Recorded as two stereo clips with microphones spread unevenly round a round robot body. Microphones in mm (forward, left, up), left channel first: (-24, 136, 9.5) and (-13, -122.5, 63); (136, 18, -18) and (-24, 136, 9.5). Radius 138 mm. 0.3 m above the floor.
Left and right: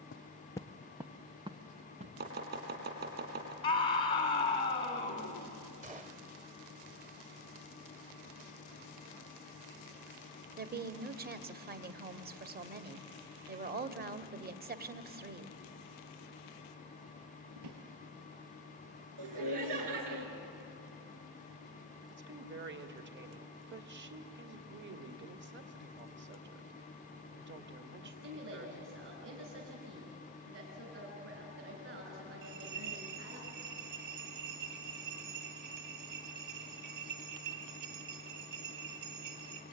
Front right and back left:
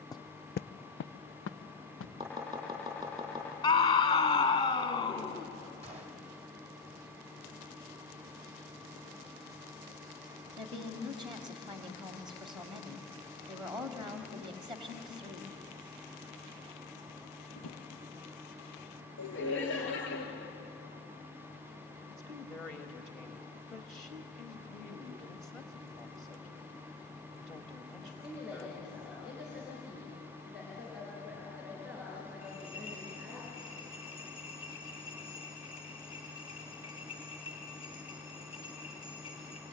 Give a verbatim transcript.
There being no chance of finding homes for so many, they were all drowned with the exception of three. It's been very entertaining, but she is really getting sensitive on the subject. Don't dare mention it.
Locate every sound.
0.1 s footsteps: 40° left, 0.6 m; by 2.1 s 25° right, 2 m
2.2 s chopping: 140° right, 3.5 m
3.6 s a scream: 30° left, 3 m
5.8 s a gunshot: 150° right, 1.5 m
10.6 s a woman speaking: 140° right, 1.2 m
17.6 s a drawer: 65° right, 3.5 m
19.2 s laughter: 85° right, 4.5 m
22.1 s a woman speaking: 110° right, 1.6 m
28.0 s a woman speaking: 130° right, 5 m
32.4 s a bell: 105° right, 2.5 m